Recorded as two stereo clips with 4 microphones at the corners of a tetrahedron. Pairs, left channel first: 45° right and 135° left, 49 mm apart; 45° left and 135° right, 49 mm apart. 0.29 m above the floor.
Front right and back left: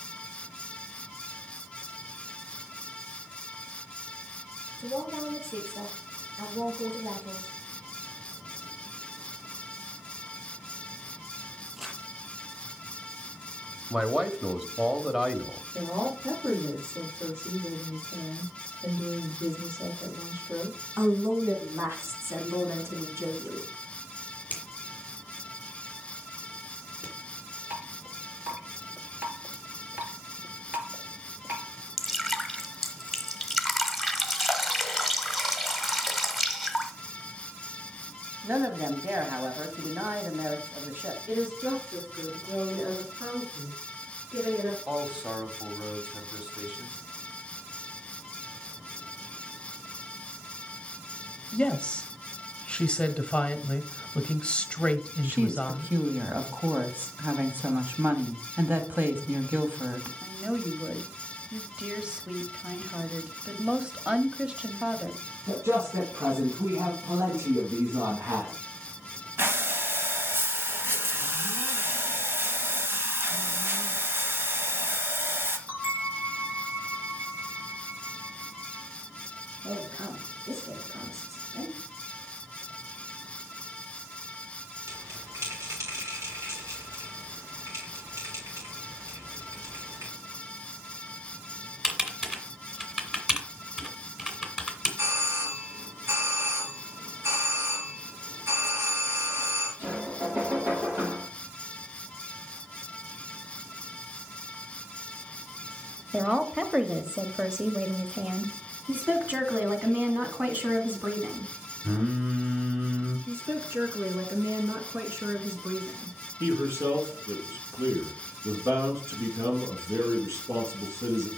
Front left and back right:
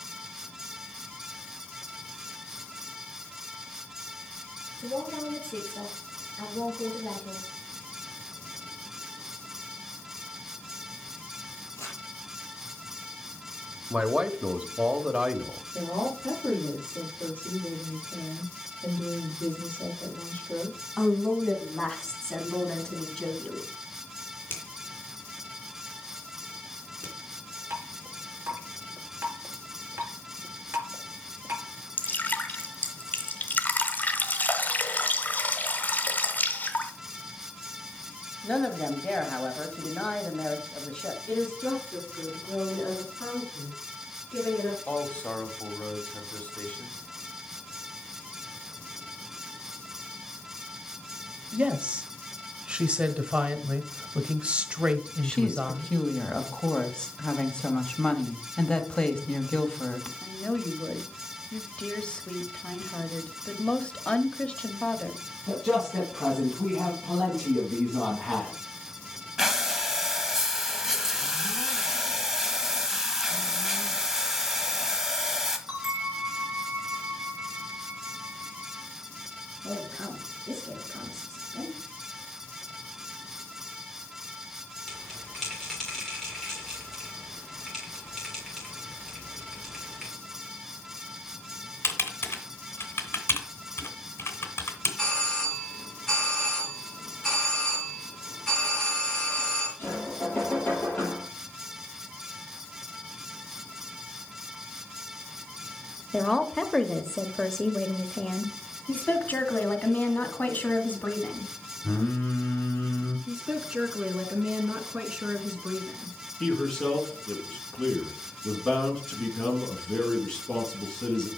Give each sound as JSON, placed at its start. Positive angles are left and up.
{"t": 4.8, "sound": "a woman speaking", "azimuth_deg": 100, "distance_m": 5.5}
{"t": 11.8, "sound": "crumpling", "azimuth_deg": 50, "distance_m": 6.0}
{"t": 13.9, "sound": "a man speaking", "azimuth_deg": -165, "distance_m": 0.9}
{"t": 15.7, "sound": "a woman speaking", "azimuth_deg": 95, "distance_m": 6.5}
{"t": 21.0, "sound": "a woman speaking", "azimuth_deg": 120, "distance_m": 3.0}
{"t": 24.5, "sound": "a finger snap", "azimuth_deg": 80, "distance_m": 3.0}
{"t": 27.7, "sound": "dripping", "azimuth_deg": -170, "distance_m": 2.0}
{"t": 32.0, "sound": "dripping", "azimuth_deg": 45, "distance_m": 1.2}
{"t": 38.4, "sound": "a man speaking", "azimuth_deg": 110, "distance_m": 1.4}
{"t": 41.3, "sound": "a woman speaking", "azimuth_deg": 90, "distance_m": 3.5}
{"t": 44.9, "sound": "a man speaking", "azimuth_deg": 80, "distance_m": 1.8}
{"t": 51.5, "sound": "a woman speaking", "azimuth_deg": -95, "distance_m": 1.2}
{"t": 55.2, "sound": "a woman speaking", "azimuth_deg": 105, "distance_m": 1.3}
{"t": 60.2, "sound": "a woman speaking", "azimuth_deg": 85, "distance_m": 1.1}
{"t": 65.5, "sound": "a man speaking", "azimuth_deg": 135, "distance_m": 2.5}
{"t": 69.4, "sound": "breathing", "azimuth_deg": 145, "distance_m": 1.6}
{"t": 75.7, "sound": "a bell", "azimuth_deg": 170, "distance_m": 2.5}
{"t": 79.6, "sound": "a woman speaking", "azimuth_deg": 145, "distance_m": 4.5}
{"t": 84.9, "sound": "a bell", "azimuth_deg": 130, "distance_m": 5.0}
{"t": 91.8, "sound": "typing on a keyboard", "azimuth_deg": 55, "distance_m": 2.0}
{"t": 95.0, "sound": "a doorbell", "azimuth_deg": 125, "distance_m": 4.5}
{"t": 99.8, "sound": "knocking", "azimuth_deg": 90, "distance_m": 7.0}
{"t": 106.1, "sound": "a woman speaking", "azimuth_deg": 95, "distance_m": 0.9}
{"t": 108.9, "sound": "a woman speaking", "azimuth_deg": 90, "distance_m": 2.0}
{"t": 111.8, "sound": "singing", "azimuth_deg": 80, "distance_m": 3.5}
{"t": 113.3, "sound": "a woman speaking", "azimuth_deg": 160, "distance_m": 3.5}
{"t": 116.4, "sound": "a man speaking", "azimuth_deg": 120, "distance_m": 3.5}